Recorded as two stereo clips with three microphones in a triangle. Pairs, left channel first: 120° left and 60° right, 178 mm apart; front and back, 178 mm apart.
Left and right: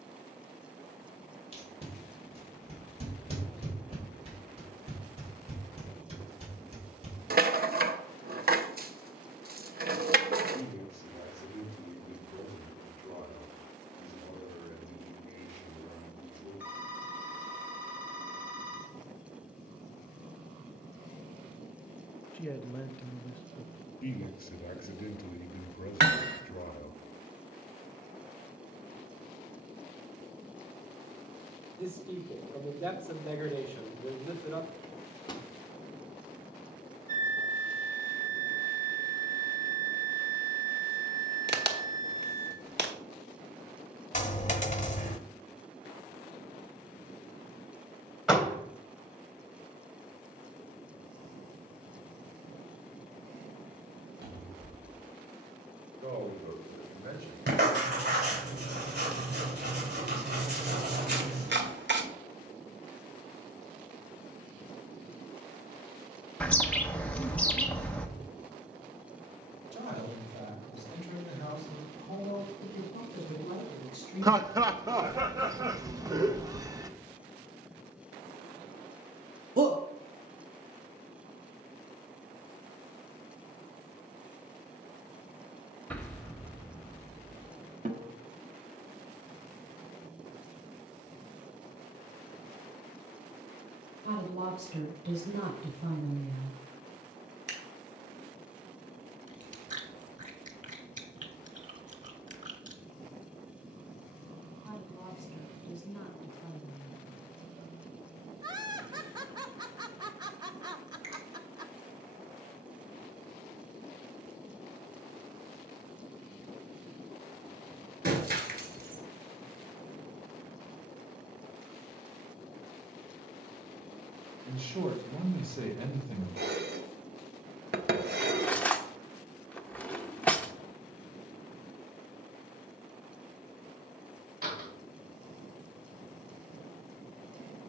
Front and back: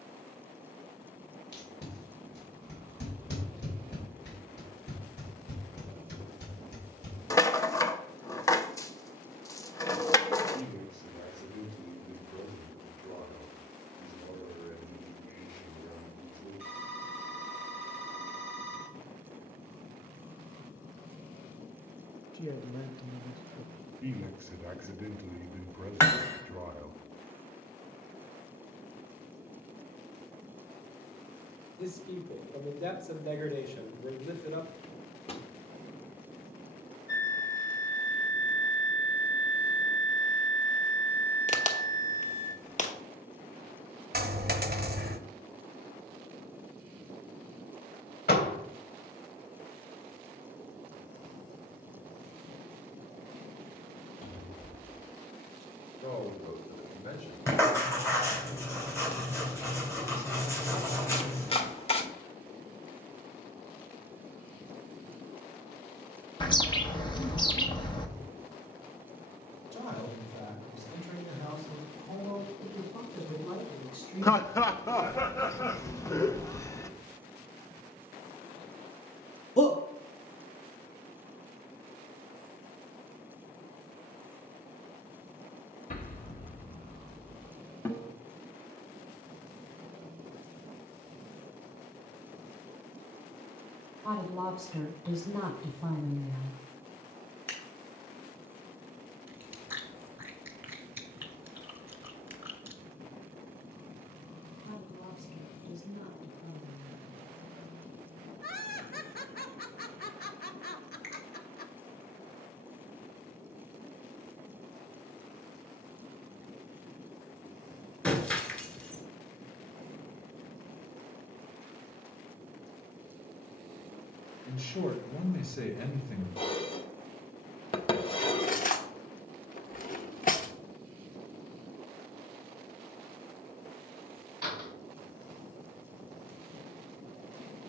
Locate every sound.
1.5 s tape being pulled: 5° right, 3.5 m
7.3 s a rattle: 70° right, 0.5 m
10.5 s a man speaking: 10° right, 5.5 m
16.6 s a phone ringing: 20° left, 1.9 m
22.3 s a man speaking: 40° left, 0.7 m
24.0 s a man speaking: 105° left, 0.9 m
26.0 s hammering: 75° right, 2 m
31.8 s a man speaking: 15° left, 2 m
34.8 s a microwave: 55° left, 1.0 m
37.1 s a flute: 15° right, 3 m
41.5 s a crack: 45° right, 1.0 m
44.1 s a dropped coin: 160° left, 0.8 m
48.3 s a door slam: 25° left, 2.5 m
54.2 s a cupboard door: 40° right, 2.5 m
56.0 s a man speaking: 40° right, 3 m
57.5 s writing: 75° right, 3 m
61.1 s chopping: 60° right, 1.1 m
66.4 s a bird: 40° left, 0.9 m
69.7 s a man speaking: 55° right, 4.5 m
72.6 s a woman speaking: 60° right, 3.5 m
74.2 s laughter: 40° right, 0.6 m
79.6 s a shout: 40° right, 1.2 m
85.9 s an explosion: 35° left, 1.0 m
87.8 s a guitar: 75° right, 1.2 m
94.0 s a woman speaking: 70° right, 3 m
97.5 s scissors: 80° right, 2.5 m
99.3 s chewing: 100° right, 1.2 m
104.6 s a woman speaking: 25° left, 4 m
108.4 s laughter: 5° left, 1.1 m
111.0 s a finger snap: 5° right, 1.9 m
118.0 s breaking glass: 85° right, 1.4 m
124.5 s a man speaking: 5° right, 1.3 m
126.4 s dishes clattering: 60° right, 0.7 m
128.2 s cutlery clinking: 40° left, 0.7 m
134.4 s a door slam: 30° right, 3 m